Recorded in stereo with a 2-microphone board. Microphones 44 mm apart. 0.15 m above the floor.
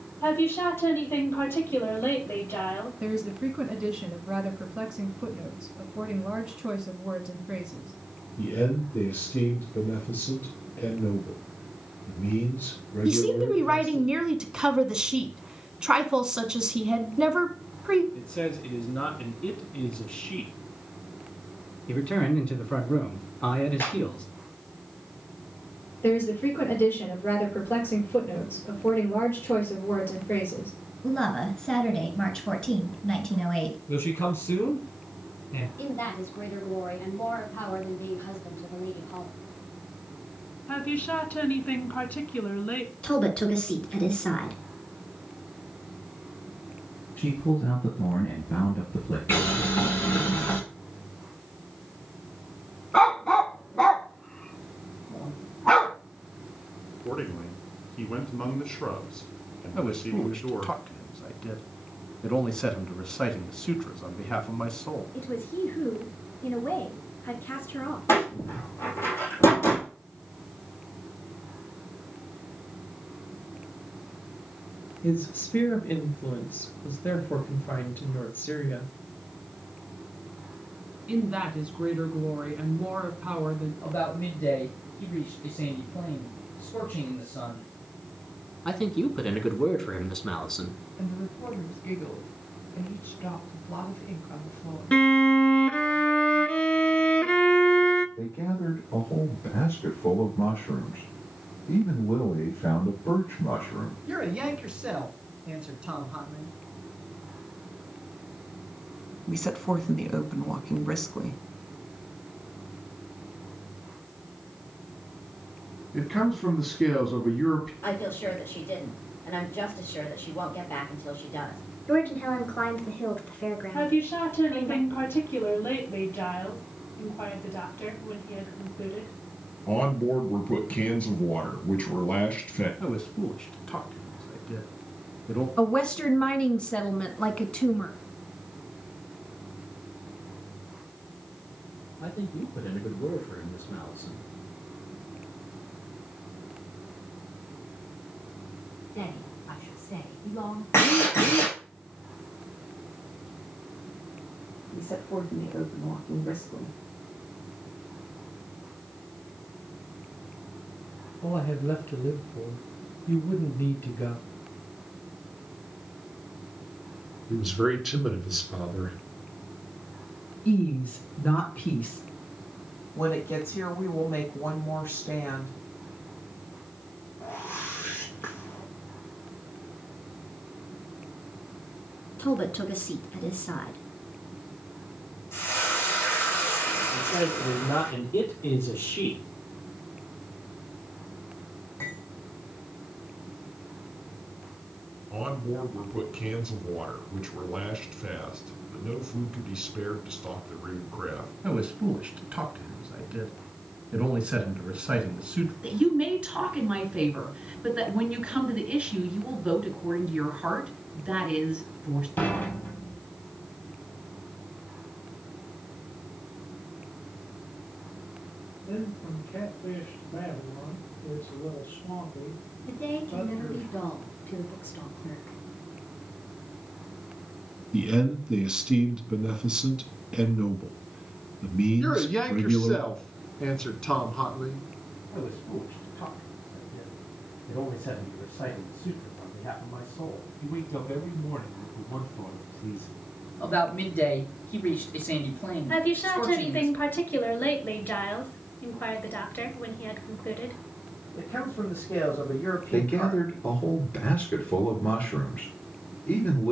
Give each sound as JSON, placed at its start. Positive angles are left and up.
{"t": 0.2, "sound": "a woman speaking", "side_deg": 65, "distance_m": 5.0}
{"t": 3.0, "sound": "a woman speaking", "side_deg": -15, "distance_m": 1.1}
{"t": 8.4, "sound": "a man speaking", "side_deg": 55, "distance_m": 3.0}
{"t": 13.1, "sound": "a woman speaking", "side_deg": -20, "distance_m": 1.1}
{"t": 18.1, "sound": "a man speaking", "side_deg": 30, "distance_m": 1.1}
{"t": 21.9, "sound": "a man speaking", "side_deg": 30, "distance_m": 1.8}
{"t": 23.8, "sound": "a clap", "side_deg": 65, "distance_m": 2.5}
{"t": 26.0, "sound": "a woman speaking", "side_deg": 60, "distance_m": 3.5}
{"t": 31.0, "sound": "a woman speaking", "side_deg": 15, "distance_m": 2.0}
{"t": 33.9, "sound": "a man speaking", "side_deg": 60, "distance_m": 3.0}
{"t": 35.8, "sound": "a woman speaking", "side_deg": 70, "distance_m": 4.0}
{"t": 40.7, "sound": "a woman speaking", "side_deg": 35, "distance_m": 1.2}
{"t": 43.0, "sound": "a woman speaking", "side_deg": 25, "distance_m": 2.0}
{"t": 47.2, "sound": "a man speaking", "side_deg": 45, "distance_m": 3.5}
{"t": 49.3, "sound": "boiling", "side_deg": 65, "distance_m": 3.5}
{"t": 52.9, "sound": "a dog barking", "side_deg": 20, "distance_m": 0.5}
{"t": 57.0, "sound": "a man speaking", "side_deg": 20, "distance_m": 1.3}
{"t": 59.8, "sound": "a man speaking", "side_deg": 15, "distance_m": 1.1}
{"t": 65.1, "sound": "a woman speaking", "side_deg": 55, "distance_m": 2.0}
{"t": 68.1, "sound": "a door slam", "side_deg": 75, "distance_m": 3.5}
{"t": 75.0, "sound": "a woman speaking", "side_deg": 50, "distance_m": 2.0}
{"t": 81.1, "sound": "a woman speaking", "side_deg": -30, "distance_m": 1.9}
{"t": 83.8, "sound": "a man speaking", "side_deg": 55, "distance_m": 2.5}
{"t": 88.7, "sound": "a man speaking", "side_deg": 10, "distance_m": 1.2}
{"t": 91.0, "sound": "a woman speaking", "side_deg": 55, "distance_m": 3.0}
{"t": 94.9, "sound": "a violin", "side_deg": 25, "distance_m": 0.5}
{"t": 98.2, "sound": "a man speaking", "side_deg": 75, "distance_m": 5.5}
{"t": 104.0, "sound": "a man speaking", "side_deg": -25, "distance_m": 1.6}
{"t": 109.3, "sound": "a woman speaking", "side_deg": 5, "distance_m": 1.0}
{"t": 115.9, "sound": "a man speaking", "side_deg": 0, "distance_m": 2.0}
{"t": 117.8, "sound": "a woman speaking", "side_deg": 65, "distance_m": 4.0}
{"t": 121.9, "sound": "a woman speaking", "side_deg": 35, "distance_m": 2.5}
{"t": 123.7, "sound": "a woman speaking", "side_deg": 65, "distance_m": 3.0}
{"t": 129.7, "sound": "a man speaking", "side_deg": 30, "distance_m": 2.5}
{"t": 132.8, "sound": "a man speaking", "side_deg": 20, "distance_m": 1.1}
{"t": 135.6, "sound": "a woman speaking", "side_deg": 25, "distance_m": 1.1}
{"t": 142.0, "sound": "a man speaking", "side_deg": 75, "distance_m": 5.5}
{"t": 148.9, "sound": "a woman speaking", "side_deg": 80, "distance_m": 6.0}
{"t": 150.7, "sound": "a drill", "side_deg": 80, "distance_m": 6.0}
{"t": 154.7, "sound": "a woman speaking", "side_deg": 65, "distance_m": 4.0}
{"t": 161.2, "sound": "a man speaking", "side_deg": 65, "distance_m": 3.0}
{"t": 167.3, "sound": "a man speaking", "side_deg": -5, "distance_m": 2.0}
{"t": 170.4, "sound": "a woman speaking", "side_deg": 40, "distance_m": 1.9}
{"t": 172.9, "sound": "a woman speaking", "side_deg": 75, "distance_m": 5.5}
{"t": 177.2, "sound": "a whoosh", "side_deg": 70, "distance_m": 2.5}
{"t": 182.2, "sound": "a woman speaking", "side_deg": 45, "distance_m": 1.4}
{"t": 185.3, "sound": "frying", "side_deg": 75, "distance_m": 5.0}
{"t": 186.9, "sound": "a man speaking", "side_deg": 70, "distance_m": 4.5}
{"t": 191.8, "sound": "cutlery clinking", "side_deg": 70, "distance_m": 4.5}
{"t": 195.1, "sound": "a man speaking", "side_deg": -15, "distance_m": 1.7}
{"t": 201.4, "sound": "a man speaking", "side_deg": -30, "distance_m": 1.8}
{"t": 205.6, "sound": "a woman speaking", "side_deg": -25, "distance_m": 2.0}
{"t": 212.2, "sound": "dishes clattering", "side_deg": 50, "distance_m": 3.0}
{"t": 218.7, "sound": "a man speaking", "side_deg": 65, "distance_m": 4.0}
{"t": 222.7, "sound": "a woman speaking", "side_deg": 55, "distance_m": 3.0}
{"t": 227.7, "sound": "a man speaking", "side_deg": -20, "distance_m": 1.0}
{"t": 231.8, "sound": "a man speaking", "side_deg": 15, "distance_m": 1.2}
{"t": 235.1, "sound": "a man speaking", "side_deg": 70, "distance_m": 3.5}
{"t": 240.4, "sound": "a man speaking", "side_deg": 65, "distance_m": 4.0}
{"t": 243.4, "sound": "a man speaking", "side_deg": 45, "distance_m": 2.5}
{"t": 245.7, "sound": "a woman speaking", "side_deg": 50, "distance_m": 2.0}
{"t": 251.2, "sound": "a man speaking", "side_deg": 75, "distance_m": 4.5}
{"t": 252.7, "sound": "a man speaking", "side_deg": 40, "distance_m": 2.5}